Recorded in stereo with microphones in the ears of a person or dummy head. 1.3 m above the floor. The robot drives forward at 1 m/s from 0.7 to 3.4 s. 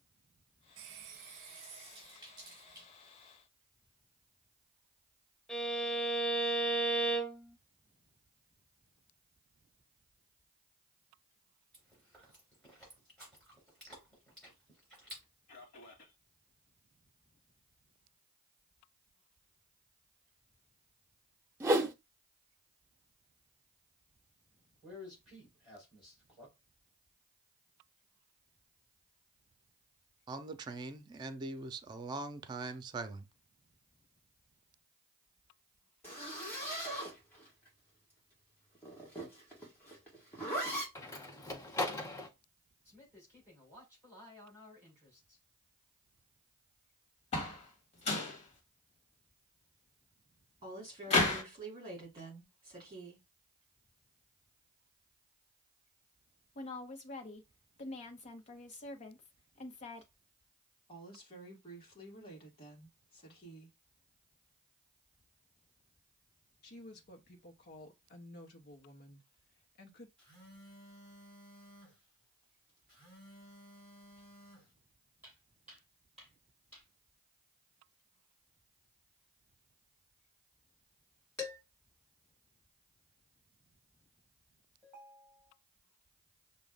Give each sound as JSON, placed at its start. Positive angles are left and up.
{"t": 0.8, "sound": "a running tap", "side_deg": -65, "distance_m": 0.8}
{"t": 5.5, "sound": "a violin", "side_deg": 0, "distance_m": 0.7}
{"t": 11.7, "sound": "chewing", "side_deg": 5, "distance_m": 4.0}
{"t": 15.5, "sound": "a man speaking", "side_deg": 40, "distance_m": 1.1}
{"t": 21.6, "sound": "a whoosh", "side_deg": -15, "distance_m": 0.6}
{"t": 24.8, "sound": "a man speaking", "side_deg": 0, "distance_m": 3.5}
{"t": 30.3, "sound": "a man speaking", "side_deg": -20, "distance_m": 0.6}
{"t": 36.0, "sound": "a zipper", "side_deg": 10, "distance_m": 1.7}
{"t": 41.0, "sound": "a door slam", "side_deg": 15, "distance_m": 0.7}
{"t": 42.9, "sound": "a man speaking", "side_deg": -10, "distance_m": 4.5}
{"t": 47.3, "sound": "a door slam", "side_deg": 35, "distance_m": 1.6}
{"t": 50.6, "sound": "a woman speaking", "side_deg": -20, "distance_m": 3.0}
{"t": 56.5, "sound": "a woman speaking", "side_deg": 35, "distance_m": 0.9}
{"t": 60.9, "sound": "a woman speaking", "side_deg": 25, "distance_m": 1.4}
{"t": 66.6, "sound": "a woman speaking", "side_deg": 50, "distance_m": 0.9}
{"t": 70.2, "sound": "a phone buzzing", "side_deg": 5, "distance_m": 3.0}
{"t": 75.2, "sound": "footsteps", "side_deg": -10, "distance_m": 1.7}
{"t": 81.4, "sound": "dishes clattering", "side_deg": 20, "distance_m": 2.0}
{"t": 84.8, "sound": "a ringtone", "side_deg": -5, "distance_m": 3.5}